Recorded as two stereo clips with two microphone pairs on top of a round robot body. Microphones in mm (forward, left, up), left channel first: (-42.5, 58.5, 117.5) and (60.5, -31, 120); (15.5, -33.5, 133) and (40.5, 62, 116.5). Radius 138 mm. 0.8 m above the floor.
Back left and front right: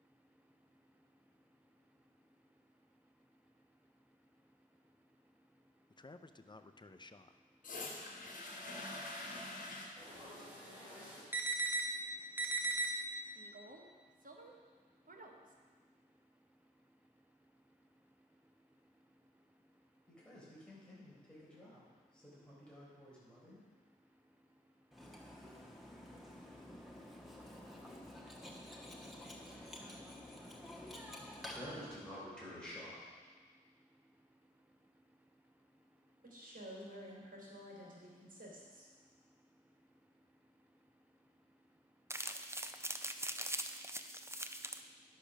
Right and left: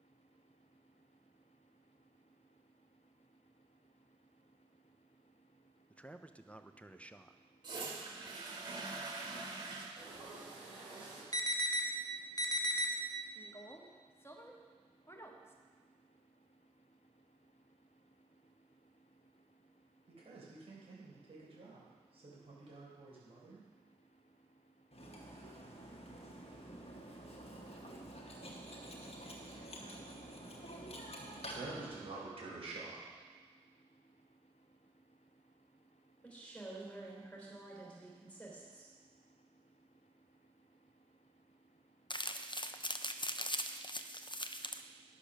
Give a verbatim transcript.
The trappers did not return a shot. In gold, silver, or notes? Because we can't take him to take a job, said the puppy dog boy's mother. Trappers did not return a shot. Which shows wherein personal identity consists.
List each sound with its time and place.
5.9 s a man speaking: 170° left, 0.6 m
7.6 s a toilet flushing: 115° left, 1.8 m
10.0 s frying: 40° left, 4 m
11.3 s an alarm: 100° right, 1.5 m
13.3 s a woman speaking: 35° right, 1.5 m
20.1 s a man speaking: 55° left, 3.5 m
24.9 s cutlery clinking: 130° right, 1.0 m
31.4 s a man speaking: 55° left, 4 m
36.2 s a woman speaking: 25° right, 3 m
42.1 s crumpling: 105° right, 0.7 m